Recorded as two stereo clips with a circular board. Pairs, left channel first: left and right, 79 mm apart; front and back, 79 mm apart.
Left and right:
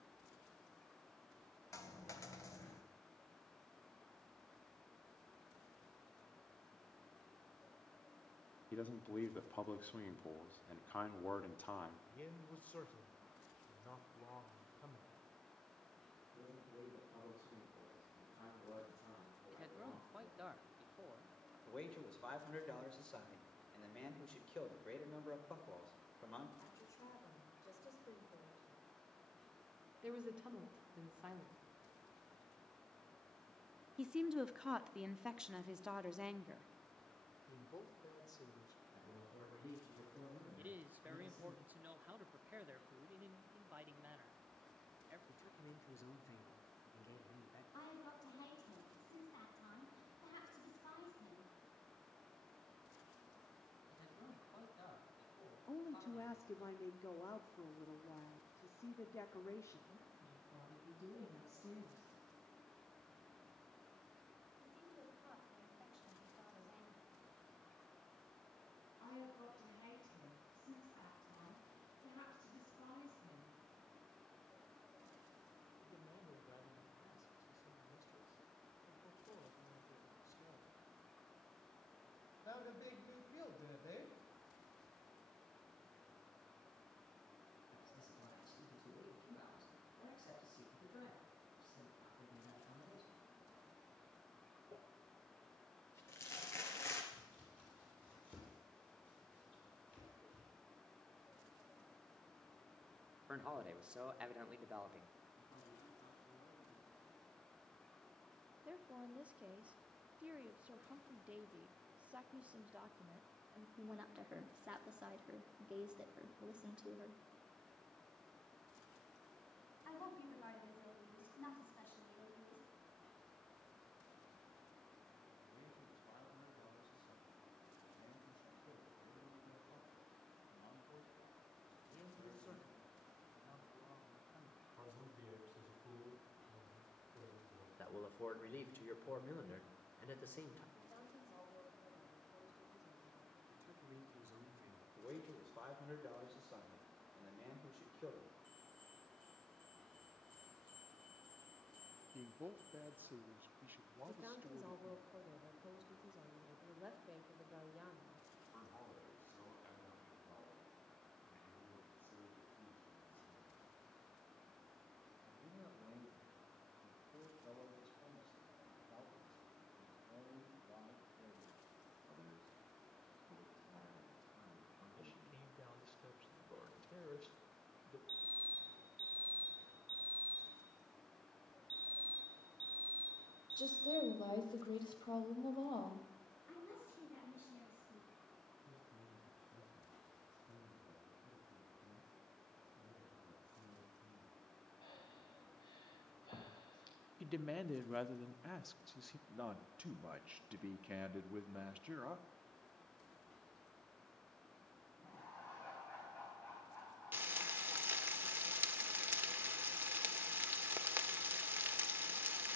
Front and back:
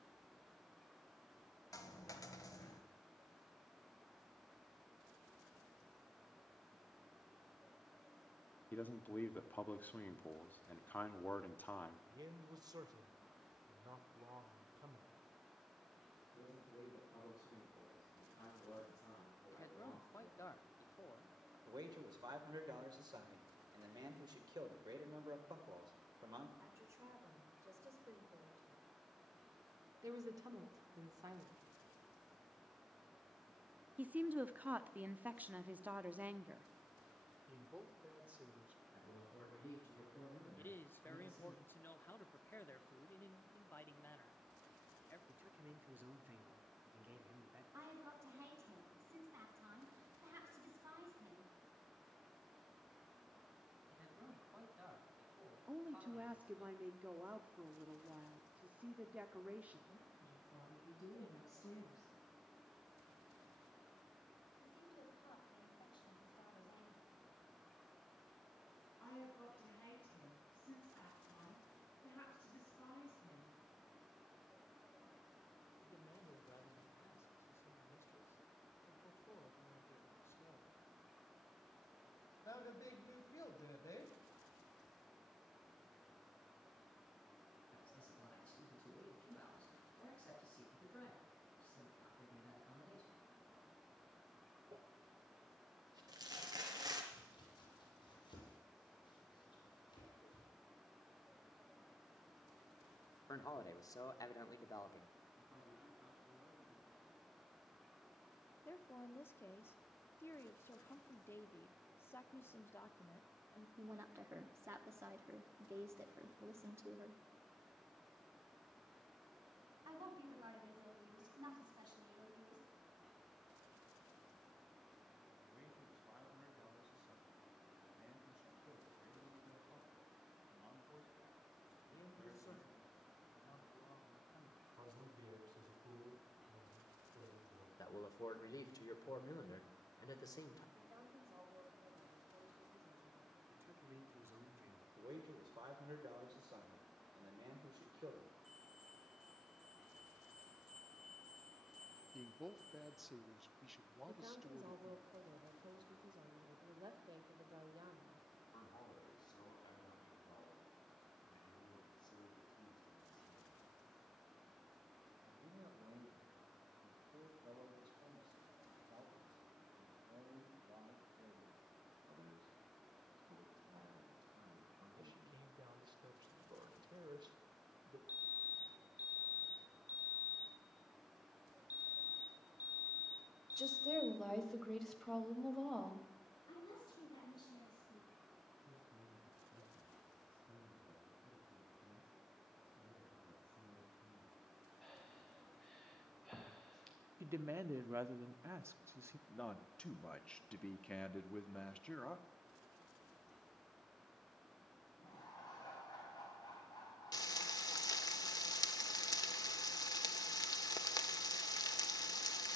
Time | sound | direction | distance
1.7 | a dropped coin | 40° left | 1.7 m
8.7 | a man speaking | 45° left | 0.9 m
12.1 | a man speaking | 160° left | 1.4 m
16.3 | a man speaking | 60° left | 9.5 m
19.5 | a man speaking | 15° right | 0.8 m
21.7 | a man speaking | 170° left | 2.5 m
26.6 | a woman speaking | 130° left | 2.5 m
30.0 | a woman speaking | 160° right | 1.3 m
34.0 | a woman speaking | 155° right | 0.6 m
37.5 | a man speaking | 110° left | 1.9 m
38.9 | a man speaking | 65° left | 10 m
40.6 | a man speaking | 40° right | 0.7 m
45.3 | a man speaking | 125° left | 1.4 m
47.7 | a woman speaking | 125° left | 4.5 m
53.9 | a man speaking | 105° left | 4 m
55.7 | a woman speaking | 120° left | 0.9 m
59.9 | a woman speaking | 45° left | 9 m
64.6 | a woman speaking | straight ahead | 3 m
69.0 | a woman speaking | 70° left | 9.5 m
75.8 | a woman speaking | 50° left | 2 m
82.5 | a woman speaking | 45° left | 3 m
87.7 | a man speaking | 75° left | 7 m
94.7 | crumpling | 145° left | 2.5 m
97.1 | chopping | 15° left | 6 m
103.3 | a man speaking | 15° right | 1.0 m
105.3 | a man speaking | 100° left | 6.5 m
108.7 | a woman speaking | 30° right | 0.8 m
113.8 | a woman speaking | 155° right | 1.0 m
119.8 | a woman speaking | 155° left | 5 m
125.4 | a man speaking | 100° left | 3.5 m
131.9 | a man speaking | 20° left | 1.3 m
134.7 | a man speaking | 160° right | 3.5 m
137.8 | a man speaking | 25° left | 1.8 m
140.8 | a woman speaking | 135° left | 3.5 m
143.5 | a man speaking | 135° right | 1.8 m
145.0 | a man speaking | 175° left | 2.0 m
148.4 | a bell | 100° left | 7.5 m
152.1 | a man speaking | 95° right | 0.6 m
154.1 | a woman speaking | 170° right | 1.7 m
158.5 | a man speaking | 25° left | 4 m
165.2 | a man speaking | 170° left | 3.5 m
172.1 | a man speaking | 165° left | 3.5 m
175.0 | a man speaking | 170° left | 1.8 m
178.1 | a fire alarm | straight ahead | 3 m
183.6 | a woman speaking | 85° left | 2.5 m
186.5 | a woman speaking | 30° left | 8 m
188.7 | a man speaking | 115° left | 6 m
194.8 | breathing | 90° left | 2.5 m
197.2 | a woman speaking | straight behind | 0.7 m
199.3 | a man speaking | 55° right | 0.7 m
205.0 | laughter | 30° left | 4.5 m
207.1 | frying | 30° right | 0.8 m